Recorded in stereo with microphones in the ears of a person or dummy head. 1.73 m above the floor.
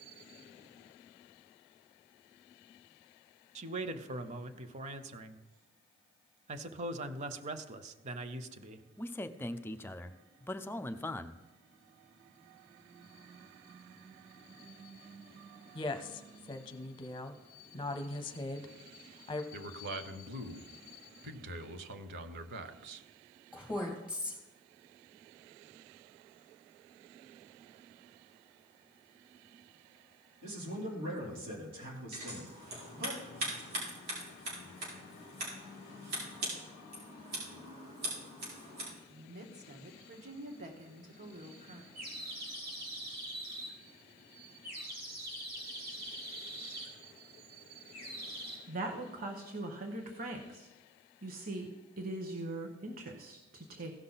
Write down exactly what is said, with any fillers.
She waited for a moment before answering. I suppose I'm less restless than I used to be. We say thanks to each other, but it's all in fun. Yes, said Jimmy Dale, nodding his head. I... They were clad in blue. Pigtails hung down their backs. Quartz. Missus Wyndham rarely said a tactless thing. But... In the midst of it, Virginia beckoned to the little colonel. That will cost you a hundred francs. You see, it is your interest to take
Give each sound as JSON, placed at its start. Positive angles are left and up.
{"t": 3.5, "sound": "a man speaking", "side_deg": -40, "distance_m": 0.7}
{"t": 9.0, "sound": "a man speaking", "side_deg": 15, "distance_m": 0.6}
{"t": 15.8, "sound": "a woman speaking", "side_deg": 25, "distance_m": 1.0}
{"t": 19.5, "sound": "a man speaking", "side_deg": -65, "distance_m": 0.8}
{"t": 23.5, "sound": "a woman speaking", "side_deg": -5, "distance_m": 2.5}
{"t": 30.4, "sound": "a man speaking", "side_deg": -55, "distance_m": 3.5}
{"t": 32.1, "sound": "scissors", "side_deg": -55, "distance_m": 4.5}
{"t": 39.1, "sound": "a woman speaking", "side_deg": -40, "distance_m": 1.5}
{"t": 42.0, "sound": "a bird", "side_deg": -50, "distance_m": 2.5}
{"t": 48.7, "sound": "a woman speaking", "side_deg": -50, "distance_m": 0.9}